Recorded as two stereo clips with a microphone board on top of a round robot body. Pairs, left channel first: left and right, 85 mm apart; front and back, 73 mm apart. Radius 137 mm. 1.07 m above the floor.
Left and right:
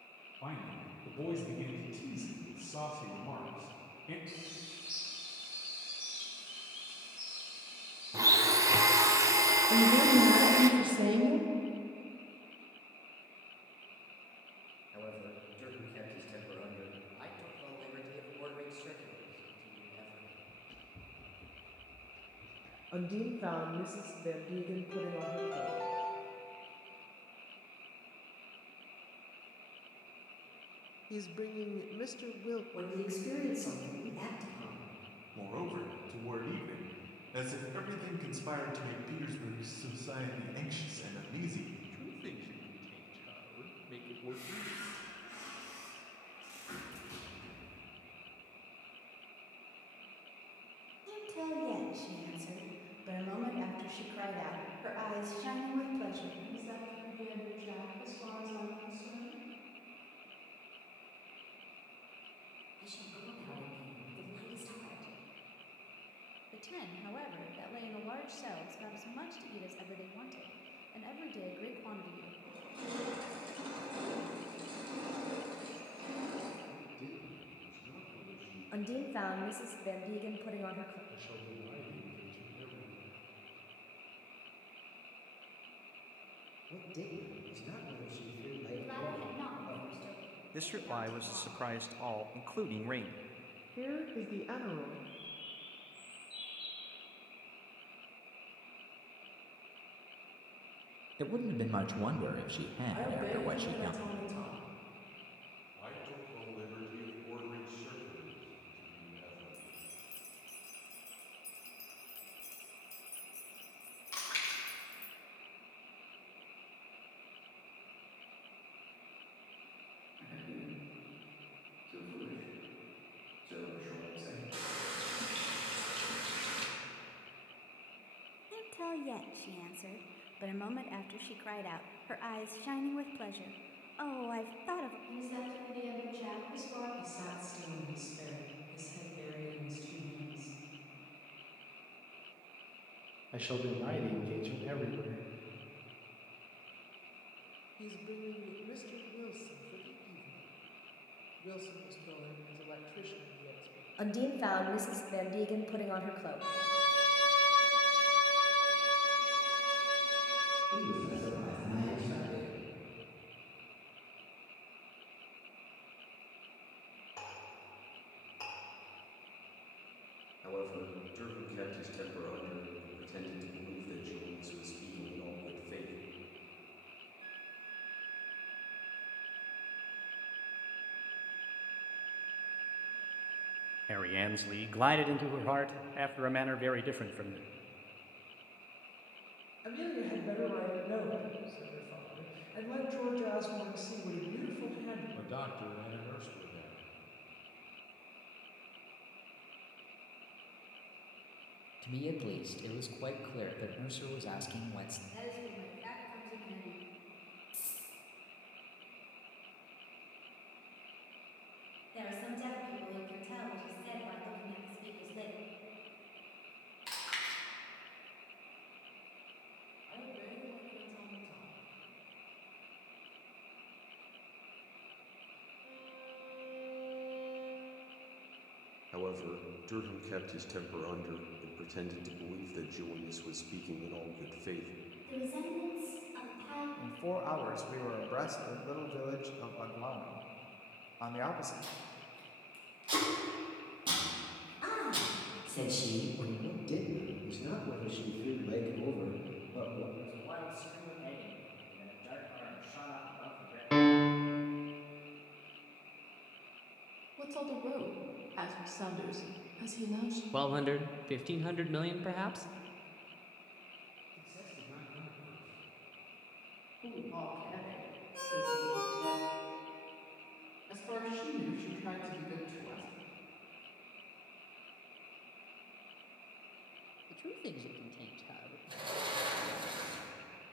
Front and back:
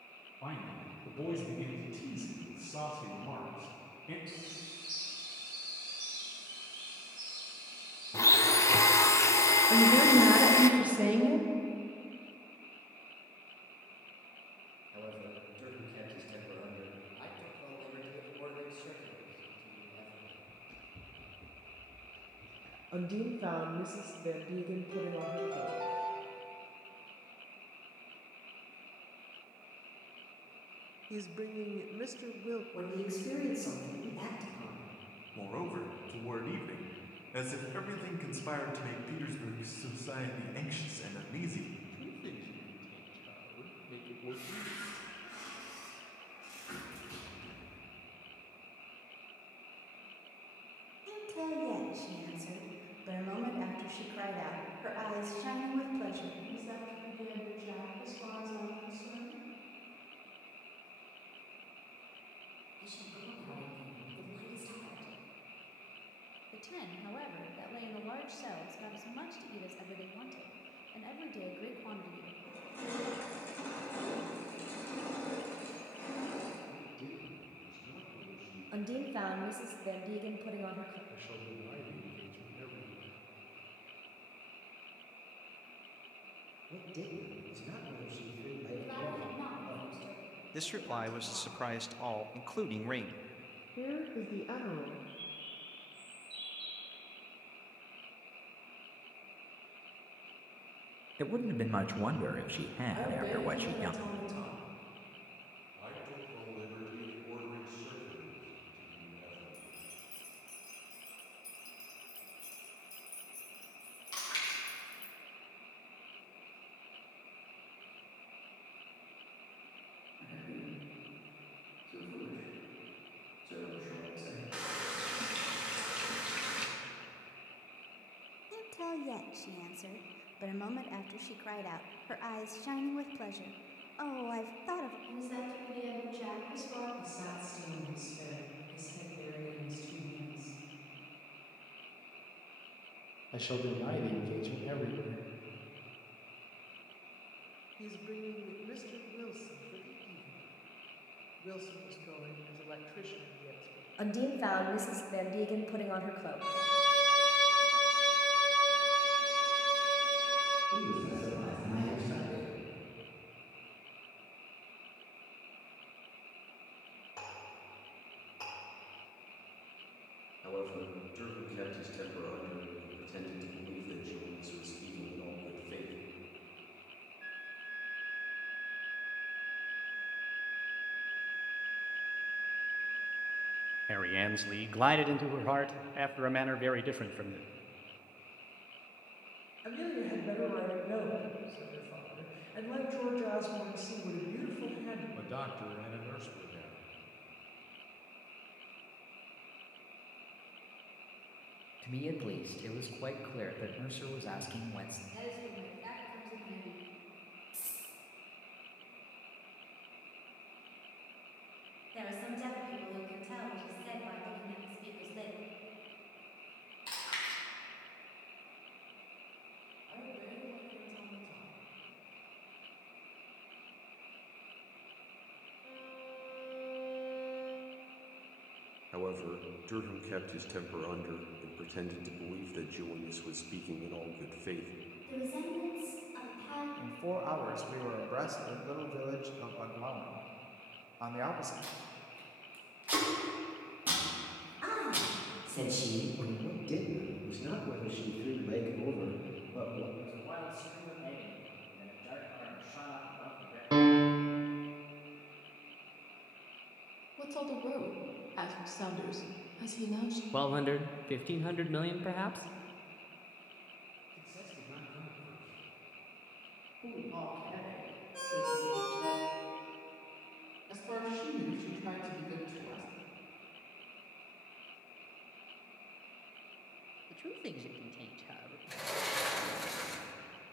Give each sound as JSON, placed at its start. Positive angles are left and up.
{"t": 0.4, "sound": "a man speaking", "azimuth_deg": 45, "distance_m": 1.4}
{"t": 4.3, "sound": "a bird", "azimuth_deg": -165, "distance_m": 3.5}
{"t": 8.1, "sound": "a blender", "azimuth_deg": -45, "distance_m": 0.6}
{"t": 9.7, "sound": "a woman speaking", "azimuth_deg": -110, "distance_m": 1.2}
{"t": 14.9, "sound": "a man speaking", "azimuth_deg": 160, "distance_m": 1.7}
{"t": 17.1, "sound": "a man speaking", "azimuth_deg": 0, "distance_m": 1.8}
{"t": 20.5, "sound": "running footsteps", "azimuth_deg": -165, "distance_m": 1.6}
{"t": 22.9, "sound": "a woman speaking", "azimuth_deg": -160, "distance_m": 0.6}
{"t": 24.9, "sound": "a piano", "azimuth_deg": 170, "distance_m": 1.1}
{"t": 31.1, "sound": "a woman speaking", "azimuth_deg": 130, "distance_m": 0.5}
{"t": 32.7, "sound": "a man speaking", "azimuth_deg": 40, "distance_m": 2.0}
{"t": 35.4, "sound": "a man speaking", "azimuth_deg": -55, "distance_m": 1.4}
{"t": 41.8, "sound": "a man speaking", "azimuth_deg": 5, "distance_m": 1.2}
{"t": 44.3, "sound": "a cupboard door", "azimuth_deg": 40, "distance_m": 2.5}
{"t": 51.1, "sound": "a woman speaking", "azimuth_deg": -135, "distance_m": 1.8}
{"t": 56.4, "sound": "a woman speaking", "azimuth_deg": -135, "distance_m": 3.5}
{"t": 62.8, "sound": "a woman speaking", "azimuth_deg": -170, "distance_m": 3.5}
{"t": 66.5, "sound": "a woman speaking", "azimuth_deg": 40, "distance_m": 0.8}
{"t": 72.4, "sound": "crushing", "azimuth_deg": -60, "distance_m": 1.7}
{"t": 76.7, "sound": "a man speaking", "azimuth_deg": 30, "distance_m": 1.4}
{"t": 78.7, "sound": "a woman speaking", "azimuth_deg": 155, "distance_m": 0.5}
{"t": 81.1, "sound": "a man speaking", "azimuth_deg": -115, "distance_m": 1.6}
{"t": 86.7, "sound": "a man speaking", "azimuth_deg": 140, "distance_m": 1.7}
{"t": 88.8, "sound": "a woman speaking", "azimuth_deg": 15, "distance_m": 2.0}
{"t": 90.5, "sound": "a man speaking", "azimuth_deg": -90, "distance_m": 0.6}
{"t": 93.8, "sound": "a woman speaking", "azimuth_deg": 0, "distance_m": 0.6}
{"t": 95.1, "sound": "a bird", "azimuth_deg": -175, "distance_m": 1.3}
{"t": 101.2, "sound": "a man speaking", "azimuth_deg": -115, "distance_m": 0.5}
{"t": 102.9, "sound": "a woman speaking", "azimuth_deg": -150, "distance_m": 1.7}
{"t": 105.8, "sound": "a man speaking", "azimuth_deg": 170, "distance_m": 3.5}
{"t": 109.5, "sound": "keys jangling", "azimuth_deg": 35, "distance_m": 1.1}
{"t": 114.1, "sound": "chewing", "azimuth_deg": 30, "distance_m": 2.5}
{"t": 120.2, "sound": "a man speaking", "azimuth_deg": -20, "distance_m": 3.5}
{"t": 124.5, "sound": "a running tap", "azimuth_deg": -105, "distance_m": 0.8}
{"t": 128.5, "sound": "a woman speaking", "azimuth_deg": 30, "distance_m": 0.5}
{"t": 135.1, "sound": "a woman speaking", "azimuth_deg": -90, "distance_m": 4.0}
{"t": 137.0, "sound": "a woman speaking", "azimuth_deg": 5, "distance_m": 3.0}
{"t": 143.3, "sound": "a man speaking", "azimuth_deg": -15, "distance_m": 1.2}
{"t": 147.8, "sound": "a woman speaking", "azimuth_deg": 80, "distance_m": 1.0}
{"t": 154.0, "sound": "a woman speaking", "azimuth_deg": 45, "distance_m": 0.9}
{"t": 156.4, "sound": "a violin", "azimuth_deg": 95, "distance_m": 1.2}
{"t": 160.7, "sound": "a man speaking", "azimuth_deg": -115, "distance_m": 4.0}
{"t": 167.2, "sound": "a clink", "azimuth_deg": 40, "distance_m": 3.0}
{"t": 170.4, "sound": "a man speaking", "azimuth_deg": 40, "distance_m": 2.0}
{"t": 177.2, "sound": "a flute", "azimuth_deg": -105, "distance_m": 0.5}
{"t": 183.9, "sound": "a man speaking", "azimuth_deg": -130, "distance_m": 0.5}
{"t": 189.6, "sound": "a woman speaking", "azimuth_deg": 55, "distance_m": 2.0}
{"t": 195.2, "sound": "a man speaking", "azimuth_deg": 90, "distance_m": 0.8}
{"t": 201.8, "sound": "a man speaking", "azimuth_deg": 70, "distance_m": 0.8}
{"t": 205.1, "sound": "a woman speaking", "azimuth_deg": 160, "distance_m": 3.0}
{"t": 207.5, "sound": "a dropped coin", "azimuth_deg": 95, "distance_m": 0.6}
{"t": 211.9, "sound": "a woman speaking", "azimuth_deg": 95, "distance_m": 2.5}
{"t": 216.9, "sound": "chewing", "azimuth_deg": 0, "distance_m": 2.5}
{"t": 219.9, "sound": "a woman speaking", "azimuth_deg": 165, "distance_m": 3.5}
{"t": 225.6, "sound": "a violin", "azimuth_deg": -75, "distance_m": 0.8}
{"t": 228.9, "sound": "a man speaking", "azimuth_deg": -130, "distance_m": 0.8}
{"t": 235.1, "sound": "a woman speaking", "azimuth_deg": -30, "distance_m": 4.0}
{"t": 236.8, "sound": "a man speaking", "azimuth_deg": 140, "distance_m": 0.8}
{"t": 241.6, "sound": "tape being pulled", "azimuth_deg": -115, "distance_m": 2.0}
{"t": 244.6, "sound": "a man speaking", "azimuth_deg": 120, "distance_m": 2.5}
{"t": 246.4, "sound": "a man speaking", "azimuth_deg": 65, "distance_m": 1.7}
{"t": 250.0, "sound": "a man speaking", "azimuth_deg": 40, "distance_m": 1.6}
{"t": 253.7, "sound": "a piano", "azimuth_deg": 175, "distance_m": 0.9}
{"t": 257.2, "sound": "a woman speaking", "azimuth_deg": -35, "distance_m": 1.1}
{"t": 260.3, "sound": "a man speaking", "azimuth_deg": -20, "distance_m": 0.6}
{"t": 264.1, "sound": "a man speaking", "azimuth_deg": -130, "distance_m": 1.5}
{"t": 266.8, "sound": "a woman speaking", "azimuth_deg": 150, "distance_m": 2.5}
{"t": 268.1, "sound": "a ringtone", "azimuth_deg": -100, "distance_m": 3.0}
{"t": 270.7, "sound": "a woman speaking", "azimuth_deg": 165, "distance_m": 3.5}
{"t": 277.1, "sound": "a man speaking", "azimuth_deg": 100, "distance_m": 0.6}
{"t": 278.7, "sound": "a sliding door", "azimuth_deg": -90, "distance_m": 1.1}